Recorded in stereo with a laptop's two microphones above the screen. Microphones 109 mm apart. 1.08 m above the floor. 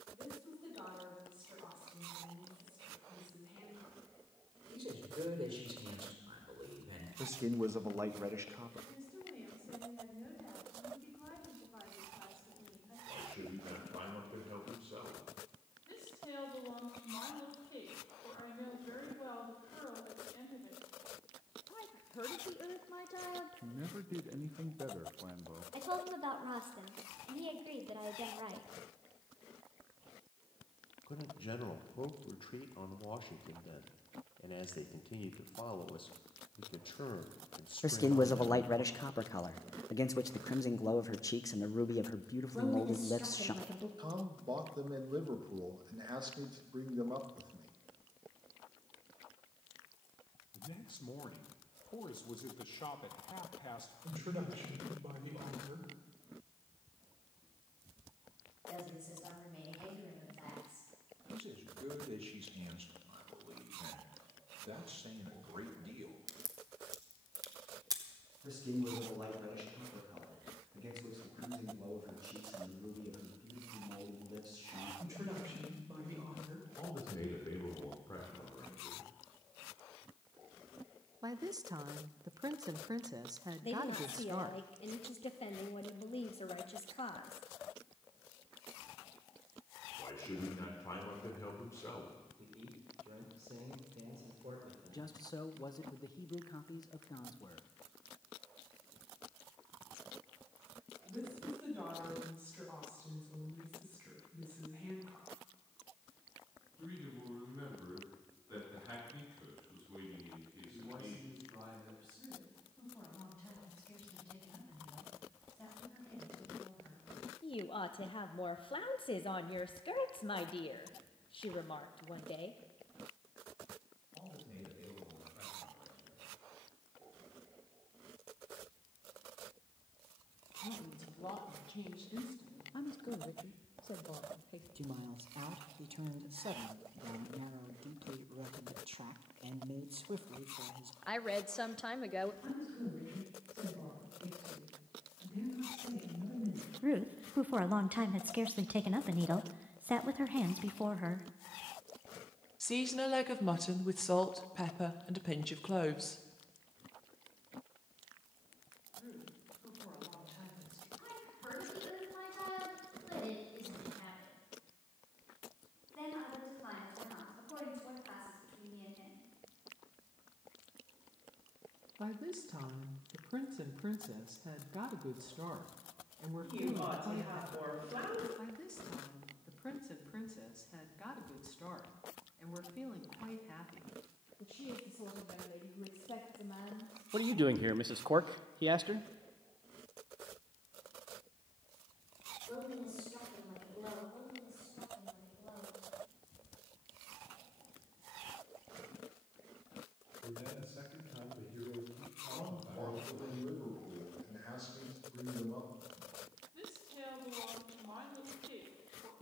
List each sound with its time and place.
0.1 s a woman speaking: 45° right (ahead or behind), 7 m
4.7 s a man speaking: 55° right (ahead or behind), 4 m
7.2 s a man speaking: 25° right (ahead or behind), 1.2 m
8.9 s a woman speaking: 10° left (ahead or behind), 3.5 m
13.1 s a man speaking: 60° right (ahead or behind), 3.5 m
15.9 s a woman speaking: 35° left (ahead or behind), 3.5 m
21.7 s a woman speaking: 30° left (ahead or behind), 0.6 m
23.6 s a man speaking: 20° right (ahead or behind), 0.7 m
25.7 s a woman speaking: 50° right (ahead or behind), 1.1 m
31.1 s a man speaking: 55° left (ahead or behind), 1.2 m
37.8 s a man speaking: 30° left (ahead or behind), 0.6 m
42.5 s a woman speaking: centre (ahead or behind), 1.2 m
44.0 s a man speaking: 40° right (ahead or behind), 1.2 m
50.5 s a man speaking: 45° left (ahead or behind), 1.2 m
54.0 s a man speaking: 75° right (ahead or behind), 4 m
58.7 s a woman speaking: 5° right (ahead or behind), 6 m
61.3 s a man speaking: 60° right (ahead or behind), 1.6 m
66.3 s a crack: 35° right (ahead or behind), 1.0 m
68.4 s a man speaking: 35° right (ahead or behind), 5.5 m
75.0 s a man speaking: 30° right (ahead or behind), 4 m
76.8 s a man speaking: 30° left (ahead or behind), 2.5 m
81.2 s a woman speaking: 35° right (ahead or behind), 0.7 m
83.6 s a woman speaking: 60° left (ahead or behind), 1.5 m
90.0 s a man speaking: 30° left (ahead or behind), 3 m
92.4 s a man speaking: 80° right, 3 m
94.9 s a man speaking: 35° left (ahead or behind), 0.9 m
101.1 s a woman speaking: 20° right (ahead or behind), 5.5 m
106.8 s a man speaking: 30° right (ahead or behind), 9 m
110.7 s a man speaking: 30° right (ahead or behind), 8 m
112.2 s a woman speaking: 10° left (ahead or behind), 5.5 m
117.4 s a woman speaking: 55° left (ahead or behind), 0.9 m
124.1 s a man speaking: 20° right (ahead or behind), 5 m
130.5 s a woman speaking: 50° left (ahead or behind), 1.8 m
132.7 s a woman speaking: 45° left (ahead or behind), 1.0 m
134.8 s a man speaking: 60° right (ahead or behind), 0.6 m
141.0 s a woman speaking: 5° left (ahead or behind), 0.7 m
142.4 s a woman speaking: 20° right (ahead or behind), 7.5 m
146.8 s a woman speaking: 15° right (ahead or behind), 0.5 m
152.6 s a woman speaking: 5° left (ahead or behind), 0.7 m
159.0 s a woman speaking: 10° left (ahead or behind), 4 m
161.0 s a woman speaking: 20° left (ahead or behind), 6.5 m
165.9 s a woman speaking: 20° left (ahead or behind), 3.5 m
172.0 s a woman speaking: 45° right (ahead or behind), 0.9 m
176.4 s a woman speaking: 60° right (ahead or behind), 5 m
178.4 s a woman speaking: 10° left (ahead or behind), 1.5 m
184.4 s a woman speaking: 50° left (ahead or behind), 1.5 m
187.1 s a man speaking: 40° right (ahead or behind), 0.5 m
192.5 s a woman speaking: 10° right (ahead or behind), 3 m
194.1 s a woman speaking: 25° left (ahead or behind), 5.5 m
200.2 s a man speaking: 70° right (ahead or behind), 4.5 m
202.2 s a man speaking: 5° left (ahead or behind), 5.5 m
206.5 s a woman speaking: 40° right (ahead or behind), 3 m